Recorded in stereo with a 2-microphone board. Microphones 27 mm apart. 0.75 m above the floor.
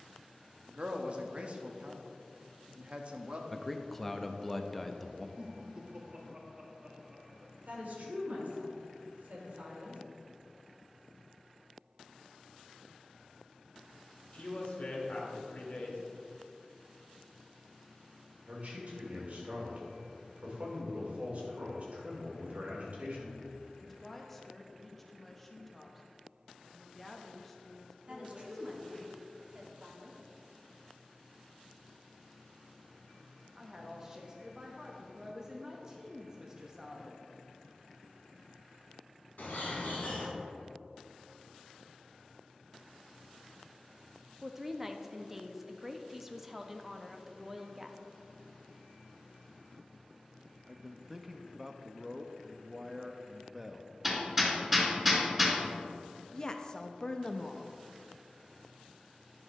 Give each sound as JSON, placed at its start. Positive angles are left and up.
{"t": 0.7, "sound": "a man speaking", "side_deg": -40, "distance_m": 0.9}
{"t": 3.5, "sound": "a man speaking", "side_deg": 5, "distance_m": 0.6}
{"t": 5.4, "sound": "laughter", "side_deg": -30, "distance_m": 1.4}
{"t": 7.7, "sound": "a woman speaking", "side_deg": -60, "distance_m": 2.0}
{"t": 14.3, "sound": "a woman speaking", "side_deg": 55, "distance_m": 2.0}
{"t": 18.5, "sound": "a man speaking", "side_deg": -50, "distance_m": 2.5}
{"t": 23.8, "sound": "a woman speaking", "side_deg": 5, "distance_m": 0.9}
{"t": 28.1, "sound": "a woman speaking", "side_deg": -40, "distance_m": 1.6}
{"t": 33.6, "sound": "a woman speaking", "side_deg": -20, "distance_m": 0.9}
{"t": 39.4, "sound": "a bird", "side_deg": 75, "distance_m": 2.5}
{"t": 44.4, "sound": "a woman speaking", "side_deg": -10, "distance_m": 0.6}
{"t": 50.7, "sound": "a man speaking", "side_deg": -5, "distance_m": 0.5}
{"t": 54.0, "sound": "hammering", "side_deg": -10, "distance_m": 2.0}
{"t": 56.3, "sound": "a woman speaking", "side_deg": 20, "distance_m": 0.6}